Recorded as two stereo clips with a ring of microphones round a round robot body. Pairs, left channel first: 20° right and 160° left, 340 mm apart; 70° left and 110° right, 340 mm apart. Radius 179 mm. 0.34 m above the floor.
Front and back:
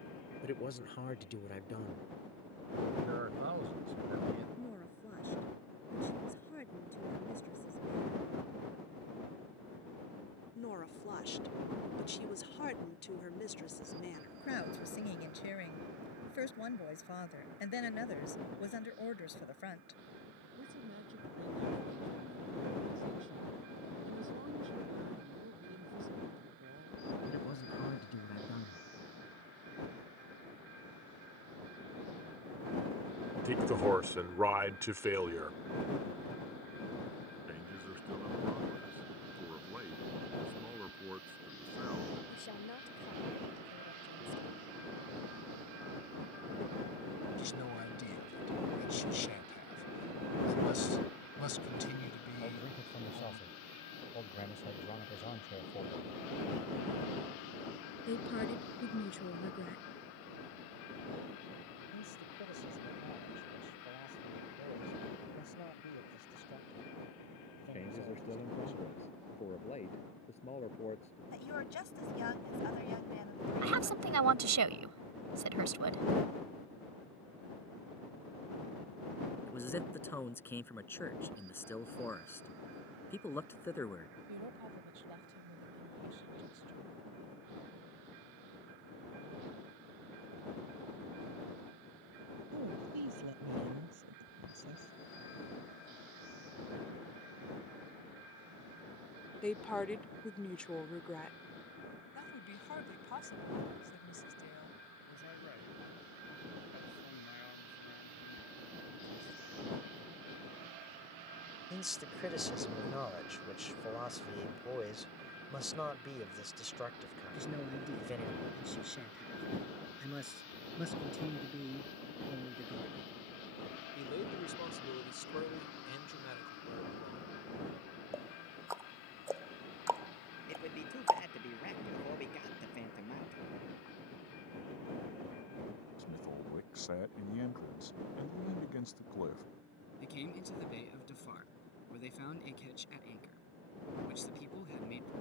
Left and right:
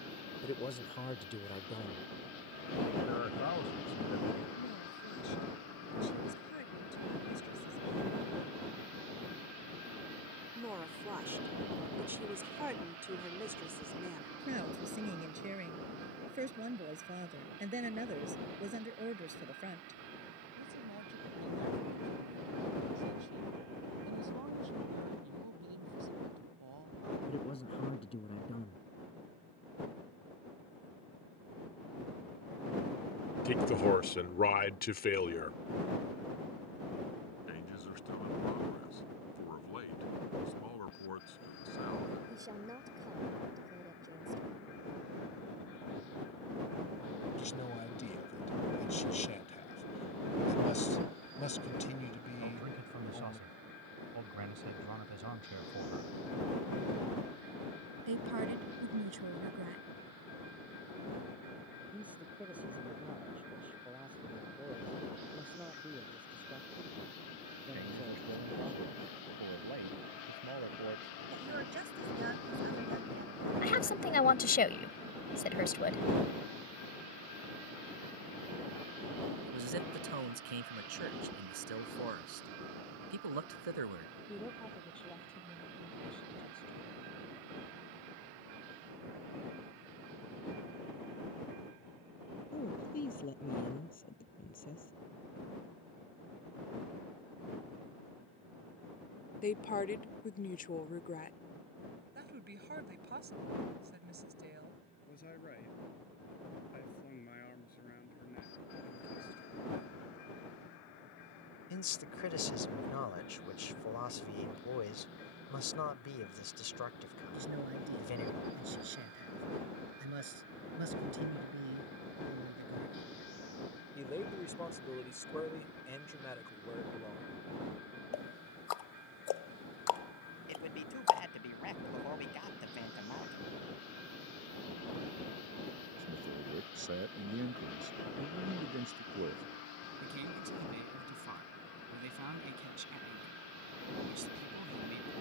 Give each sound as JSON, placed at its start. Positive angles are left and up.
{"t": 0.4, "sound": "a man speaking", "azimuth_deg": 5}
{"t": 3.0, "sound": "a man speaking", "azimuth_deg": 110}
{"t": 4.6, "sound": "a woman speaking", "azimuth_deg": 60}
{"t": 10.6, "sound": "a woman speaking", "azimuth_deg": -35}
{"t": 14.4, "sound": "a woman speaking", "azimuth_deg": -45}
{"t": 20.6, "sound": "a woman speaking", "azimuth_deg": -145}
{"t": 27.3, "sound": "a man speaking", "azimuth_deg": -5}
{"t": 33.5, "sound": "a man speaking", "azimuth_deg": 85}
{"t": 37.5, "sound": "a man speaking", "azimuth_deg": 75}
{"t": 42.3, "sound": "a woman speaking", "azimuth_deg": -30}
{"t": 47.4, "sound": "a man speaking", "azimuth_deg": 0}
{"t": 52.4, "sound": "a man speaking", "azimuth_deg": -90}
{"t": 58.1, "sound": "a woman speaking", "azimuth_deg": -80}
{"t": 61.9, "sound": "a man speaking", "azimuth_deg": -25}
{"t": 67.7, "sound": "a man speaking", "azimuth_deg": -95}
{"t": 71.3, "sound": "a woman speaking", "azimuth_deg": -60}
{"t": 73.6, "sound": "a woman speaking", "azimuth_deg": 130}
{"t": 79.5, "sound": "a man speaking", "azimuth_deg": -105}
{"t": 84.3, "sound": "a woman speaking", "azimuth_deg": 155}
{"t": 92.5, "sound": "a woman speaking", "azimuth_deg": 135}
{"t": 99.4, "sound": "a woman speaking", "azimuth_deg": 60}
{"t": 102.2, "sound": "a woman speaking", "azimuth_deg": -55}
{"t": 105.0, "sound": "a man speaking", "azimuth_deg": 0}
{"t": 111.7, "sound": "a man speaking", "azimuth_deg": 70}
{"t": 117.3, "sound": "a man speaking", "azimuth_deg": -115}
{"t": 124.0, "sound": "a man speaking", "azimuth_deg": -10}
{"t": 128.1, "sound": "ticking", "azimuth_deg": 75}
{"t": 130.5, "sound": "a man speaking", "azimuth_deg": 40}
{"t": 136.0, "sound": "a man speaking", "azimuth_deg": -55}
{"t": 140.0, "sound": "a man speaking", "azimuth_deg": -80}